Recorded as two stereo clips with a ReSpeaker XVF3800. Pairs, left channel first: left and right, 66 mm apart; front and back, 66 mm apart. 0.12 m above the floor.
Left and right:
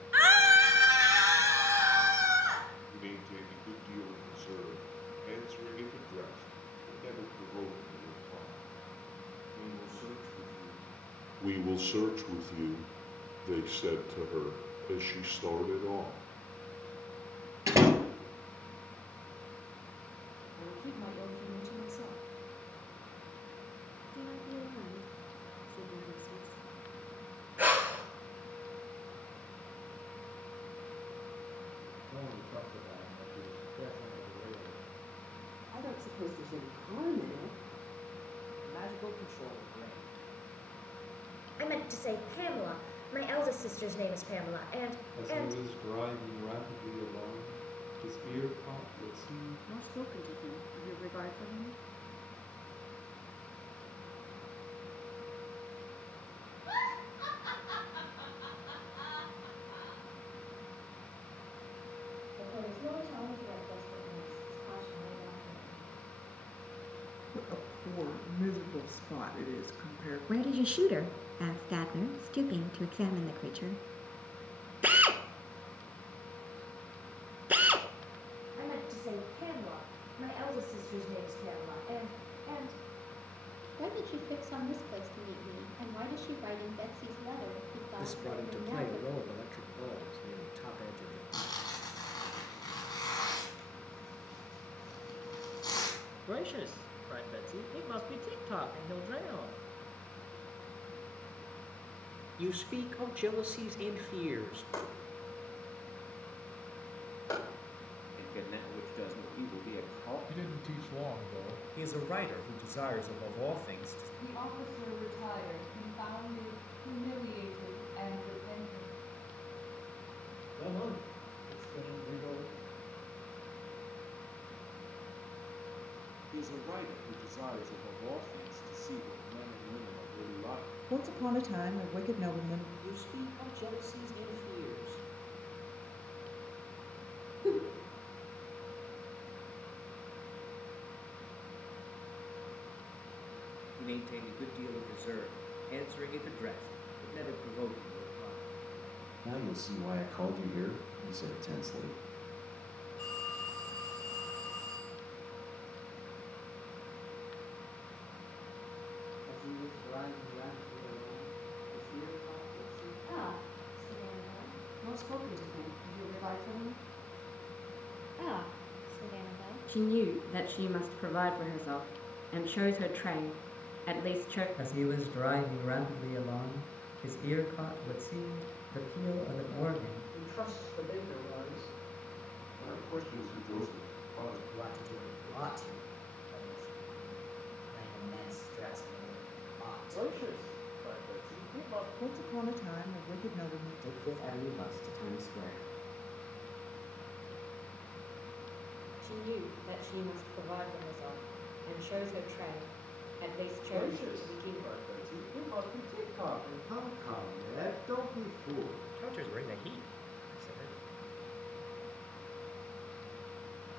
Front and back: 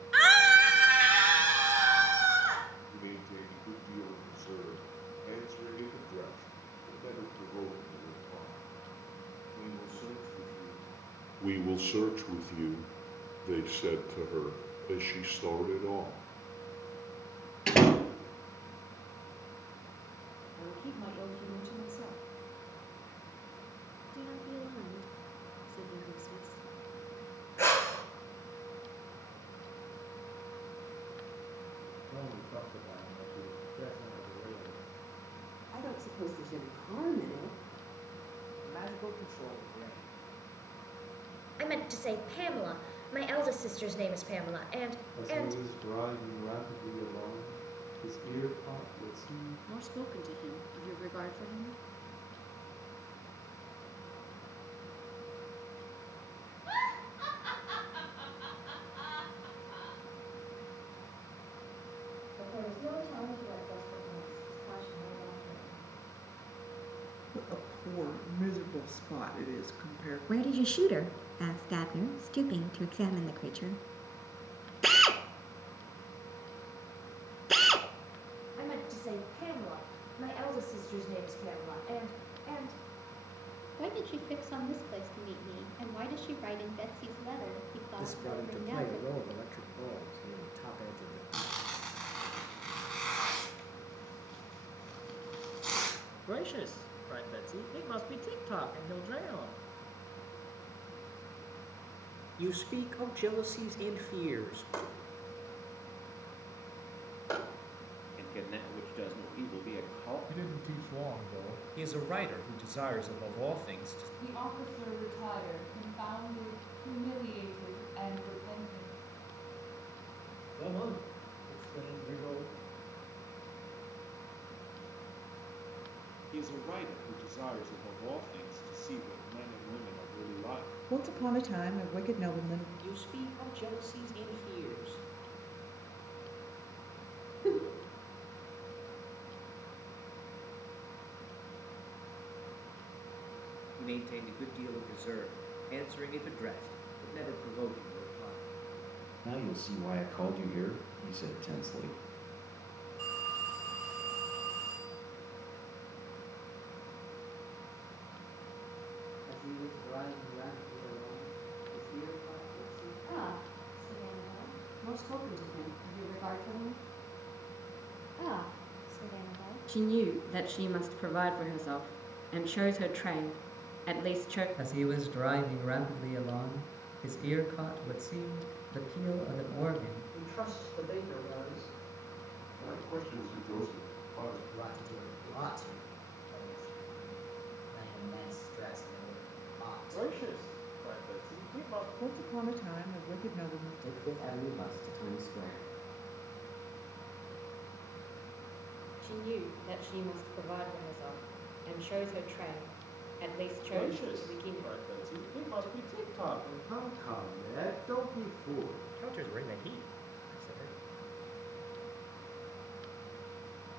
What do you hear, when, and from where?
0.1 s a scream: 95° right, 1.3 m; by 2.6 s 125° right, 4 m
2.9 s a man speaking: straight ahead, 3 m
9.5 s a man speaking: 80° right, 8 m
11.4 s a man speaking: 125° right, 1.8 m
17.7 s a door slam: 75° right, 2.0 m
20.6 s a woman speaking: 50° left, 3.5 m
24.1 s a woman speaking: 120° left, 1.3 m
27.6 s breathing: 35° right, 2 m
32.1 s a man speaking: 130° right, 3 m
35.7 s a woman speaking: 90° right, 7 m
38.6 s a man speaking: 35° left, 3.5 m
41.6 s a woman speaking: 100° left, 1.7 m
45.2 s a man speaking: 10° right, 3 m
49.7 s a woman speaking: 90° left, 1.3 m
56.6 s a giggle: 60° left, 9 m
62.4 s a woman speaking: 110° right, 4.5 m
67.3 s a woman speaking: 50° left, 1.6 m
70.3 s a woman speaking: 55° right, 1.1 m
74.8 s a drill: 85° right, 0.8 m
78.6 s a woman speaking: 80° right, 5.5 m
83.8 s a woman speaking: 105° right, 3 m
88.0 s a man speaking: 5° left, 1.6 m
91.3 s tearing paper: 75° left, 5 m
96.3 s a man speaking: 50° right, 1.3 m
102.4 s a man speaking: 145° right, 1.4 m
104.7 s chopping: 40° left, 9.5 m
108.2 s a man speaking: 55° left, 1.9 m
110.3 s a man speaking: 165° left, 1.3 m
111.8 s a man speaking: 110° left, 1.6 m
114.2 s a woman speaking: 80° left, 3.5 m
120.6 s a man speaking: 60° left, 8 m
126.3 s a man speaking: 100° right, 2.5 m
130.9 s a woman speaking: 100° right, 1.7 m
132.8 s a man speaking: 105° right, 3.5 m
137.4 s a giggle: 65° right, 3 m
143.8 s a man speaking: 45° left, 1.8 m
149.2 s a man speaking: 65° right, 2 m
153.0 s a phone ringing: 45° left, 9 m
159.3 s a man speaking: 45° left, 9.5 m
163.1 s a woman speaking: 70° left, 5 m
164.8 s a woman speaking: 120° right, 4.5 m
168.2 s a woman speaking: 20° right, 2.0 m
169.7 s a woman speaking: 65° left, 1.3 m
174.6 s a man speaking: 110° left, 1.8 m
180.1 s a woman speaking: 40° left, 9.5 m
182.6 s a man speaking: 70° left, 6.5 m
184.5 s a man speaking: straight ahead, 5 m
189.9 s a man speaking: 80° right, 8 m
192.0 s a woman speaking: 55° left, 1.6 m
193.8 s a man speaking: 40° left, 4 m
199.0 s a woman speaking: 115° right, 3 m
203.7 s a man speaking: 90° right, 4 m
206.7 s a man speaking: 120° right, 4.5 m
208.9 s a man speaking: 175° right, 1.4 m